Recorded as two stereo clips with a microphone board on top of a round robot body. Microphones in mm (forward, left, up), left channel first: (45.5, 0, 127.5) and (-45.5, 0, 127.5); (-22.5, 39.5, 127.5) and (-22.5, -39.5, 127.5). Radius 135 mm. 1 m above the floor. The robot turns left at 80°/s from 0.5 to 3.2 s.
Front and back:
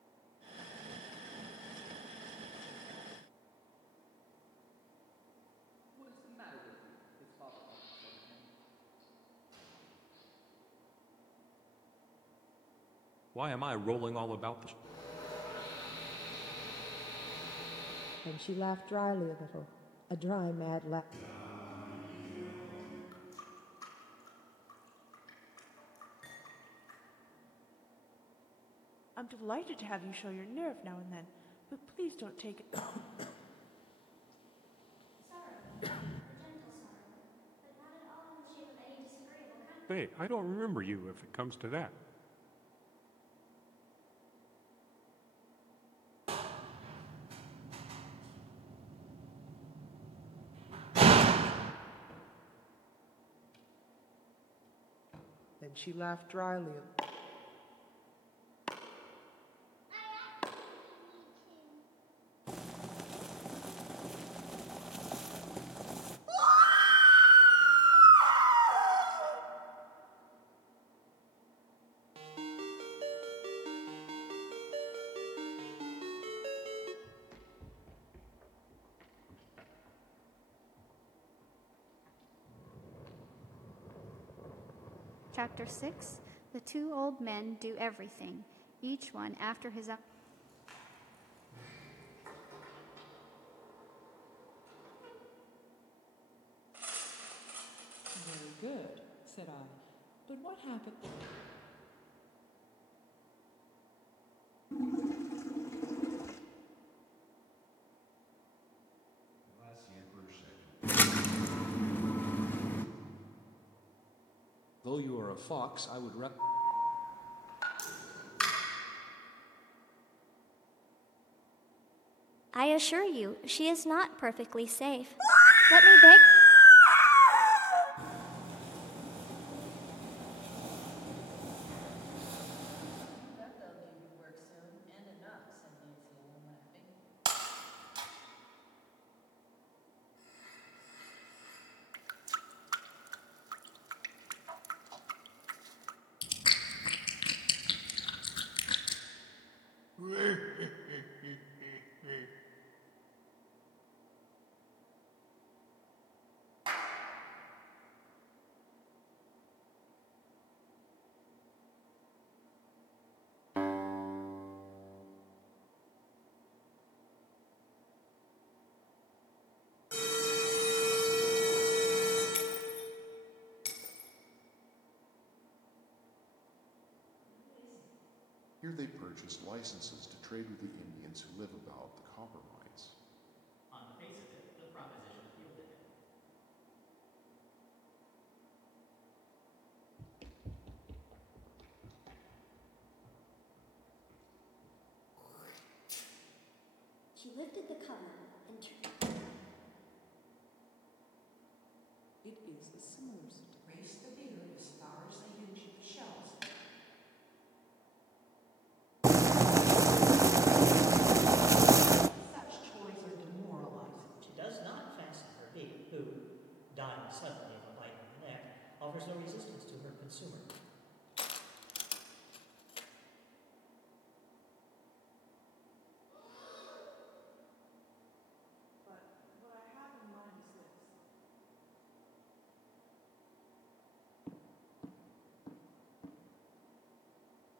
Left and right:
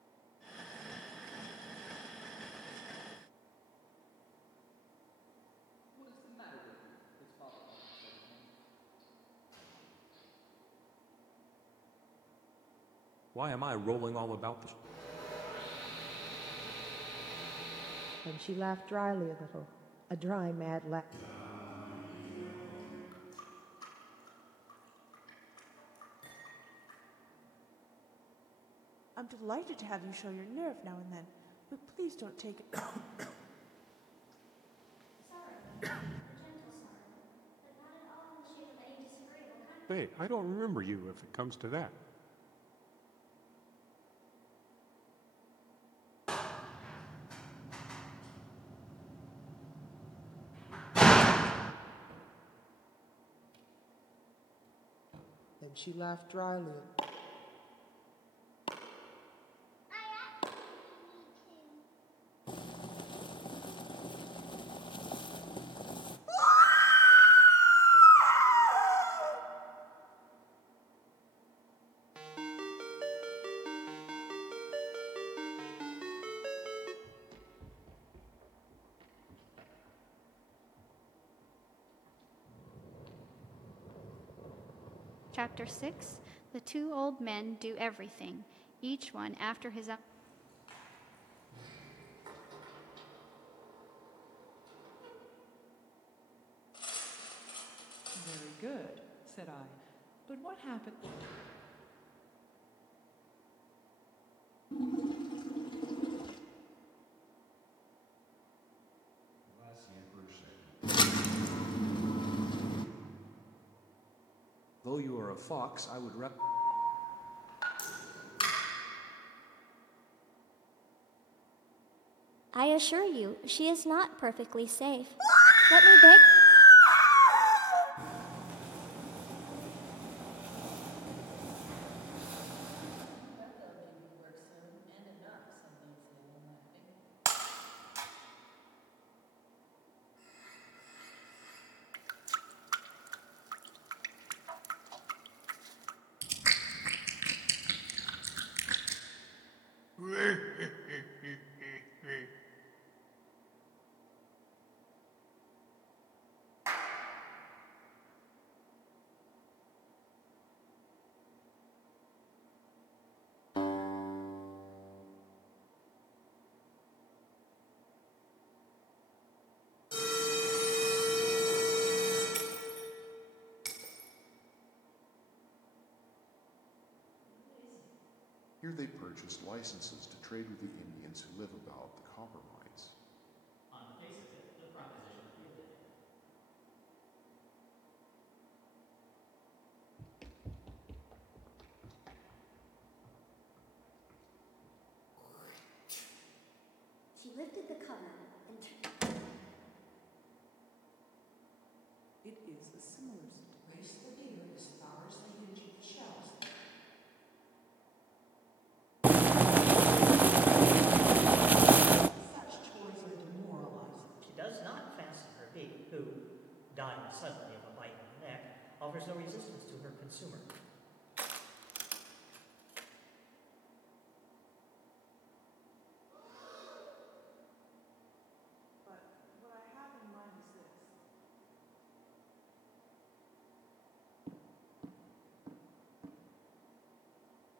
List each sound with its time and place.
6.0 s a man speaking: 115° left, 2.5 m
7.5 s a squeak: 60° left, 7.5 m
9.5 s an explosion: 135° left, 7 m
13.3 s a man speaking: 100° right, 1.0 m
14.8 s sawing: 50° left, 8 m
18.2 s a woman speaking: 15° right, 0.6 m
21.1 s singing: 85° left, 8.5 m
23.1 s a running tap: 55° left, 3 m
26.2 s cutlery clinking: 85° left, 9 m
29.2 s a woman speaking: 65° right, 1.0 m
32.7 s a cough: straight ahead, 1.2 m
35.2 s a woman speaking: 120° left, 9.5 m
39.9 s a man speaking: 115° right, 0.7 m
46.3 s a door slam: 170° left, 0.5 m
52.1 s a cupboard door: 85° right, 2.0 m
55.6 s a woman speaking: 75° left, 0.8 m
57.0 s chopping: 80° left, 1.1 m
59.9 s a child speaking: 165° left, 1.9 m
62.5 s boiling: 95° left, 0.9 m
66.3 s a scream: 145° left, 1.7 m
72.2 s a ringtone: 170° right, 1.2 m
77.0 s running footsteps: 100° right, 3 m
82.5 s snoring: 65° left, 1.2 m
85.3 s a woman speaking: 160° right, 0.6 m
90.1 s ticking: 90° left, 9.5 m
91.5 s a sliding door: 115° right, 4.5 m
96.7 s cutlery clinking: 110° left, 3 m
98.2 s a woman speaking: 10° left, 1.6 m
101.0 s a whoosh: 90° left, 8 m
104.7 s a splash: 60° left, 1.0 m
109.5 s a man speaking: 130° right, 6.5 m
110.8 s a splash: 70° left, 1.3 m
114.8 s a man speaking: 40° left, 1.1 m
116.4 s an alarm: 55° left, 3.5 m
117.8 s a pop: 80° left, 5 m
122.5 s a woman speaking: 85° right, 0.6 m
125.2 s a scream: 60° left, 1.0 m
128.0 s boiling: 160° right, 7.5 m
133.1 s a woman speaking: 85° right, 5.5 m
137.2 s breaking glass: 140° right, 1.2 m
140.2 s a bird: 50° left, 9.5 m
141.9 s a running tap: 130° right, 0.5 m
146.2 s chewing: 30° right, 1.0 m
150.0 s laughter: 175° right, 1.6 m
156.7 s a clap: 145° right, 6.5 m
163.6 s a guitar: 110° left, 1.6 m
169.9 s an alarm: 70° left, 8.5 m
172.3 s breaking glass: 5° right, 1.9 m
177.3 s a woman speaking: 50° left, 9 m
178.6 s a man speaking: 135° left, 1.9 m
183.7 s a man speaking: 75° left, 8.5 m
190.0 s running footsteps: 165° left, 1.3 m; by 194.8 s 170° right, 6 m
195.2 s throat clearing: 50° left, 1.6 m
197.2 s a woman speaking: 35° left, 3.5 m
198.8 s a door slam: 170° right, 1.4 m
202.2 s a woman speaking: 25° right, 3 m
203.7 s a woman speaking: 110° left, 7.5 m
206.4 s a snare drum: 90° left, 3 m
209.0 s boiling: 145° right, 0.6 m
212.2 s a woman speaking: 105° right, 8.5 m
214.2 s a man speaking: 160° right, 4 m
220.5 s crushing: 20° right, 1.0 m
226.1 s breathing: 35° right, 3 m
228.9 s a woman speaking: 145° right, 3.5 m
234.3 s footsteps: 75° right, 1.4 m; by 236.2 s 40° right, 3.5 m